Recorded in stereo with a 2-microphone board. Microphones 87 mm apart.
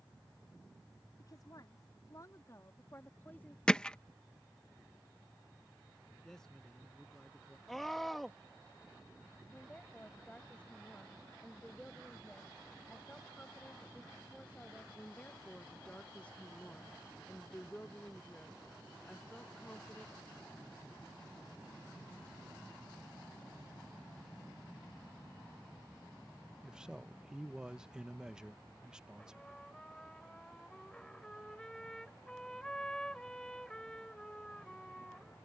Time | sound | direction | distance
1.2 | a woman speaking | 50° left (ahead or behind) | ?
3.7 | hammering | 10° left (ahead or behind) | ?
6.2 | a man speaking | 5° left (ahead or behind) | ?
7.7 | a scream | 5° left (ahead or behind) | ?
9.5 | a woman speaking | 15° left (ahead or behind) | ?
14.9 | a woman speaking | 15° left (ahead or behind) | ?
26.6 | a man speaking | 10° right (ahead or behind) | ?
29.2 | a trumpet | 10° left (ahead or behind) | ?